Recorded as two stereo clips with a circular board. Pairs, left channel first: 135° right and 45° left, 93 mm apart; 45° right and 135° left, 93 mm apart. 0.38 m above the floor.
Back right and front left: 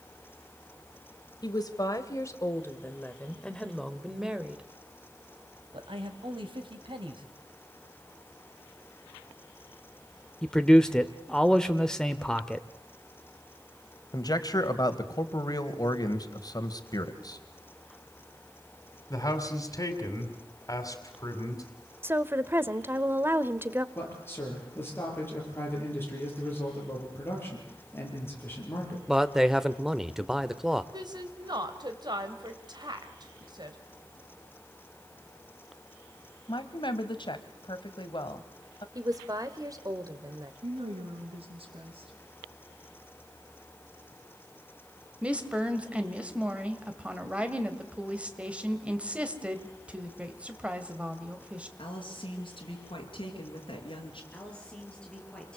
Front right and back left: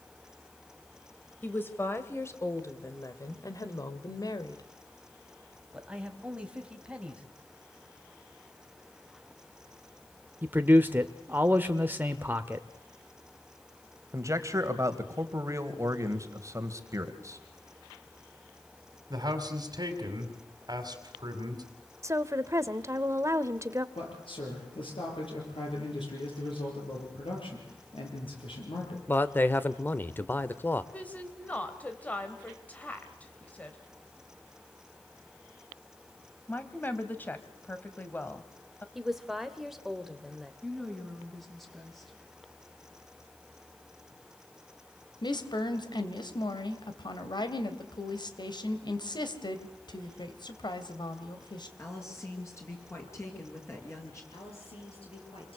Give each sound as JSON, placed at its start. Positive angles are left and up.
{"t": 1.4, "sound": "a woman speaking", "azimuth_deg": -110, "distance_m": 2.0}
{"t": 5.7, "sound": "a man speaking", "azimuth_deg": 55, "distance_m": 2.5}
{"t": 10.4, "sound": "a man speaking", "azimuth_deg": 155, "distance_m": 0.9}
{"t": 14.1, "sound": "a man speaking", "azimuth_deg": -175, "distance_m": 1.9}
{"t": 19.1, "sound": "a man speaking", "azimuth_deg": 175, "distance_m": 2.5}
{"t": 22.0, "sound": "a woman speaking", "azimuth_deg": 95, "distance_m": 1.0}
{"t": 23.9, "sound": "a man speaking", "azimuth_deg": -70, "distance_m": 8.5}
{"t": 29.1, "sound": "a man speaking", "azimuth_deg": -35, "distance_m": 1.0}
{"t": 30.9, "sound": "a woman speaking", "azimuth_deg": 25, "distance_m": 2.0}
{"t": 36.5, "sound": "a woman speaking", "azimuth_deg": -115, "distance_m": 1.9}
{"t": 39.0, "sound": "a woman speaking", "azimuth_deg": 50, "distance_m": 1.7}
{"t": 40.6, "sound": "a woman speaking", "azimuth_deg": 45, "distance_m": 5.0}
{"t": 45.2, "sound": "a woman speaking", "azimuth_deg": -30, "distance_m": 2.0}
{"t": 51.8, "sound": "a woman speaking", "azimuth_deg": -105, "distance_m": 5.5}
{"t": 54.3, "sound": "a woman speaking", "azimuth_deg": -55, "distance_m": 7.0}